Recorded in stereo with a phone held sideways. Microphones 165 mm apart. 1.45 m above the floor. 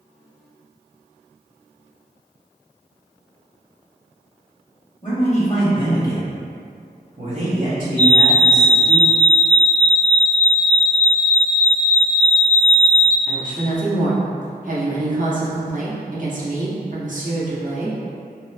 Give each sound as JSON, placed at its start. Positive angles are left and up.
{"t": 5.0, "sound": "a man speaking", "side_deg": 50, "distance_m": 1.0}
{"t": 8.0, "sound": "a fire alarm", "side_deg": -35, "distance_m": 1.7}
{"t": 13.3, "sound": "a woman speaking", "side_deg": -55, "distance_m": 0.7}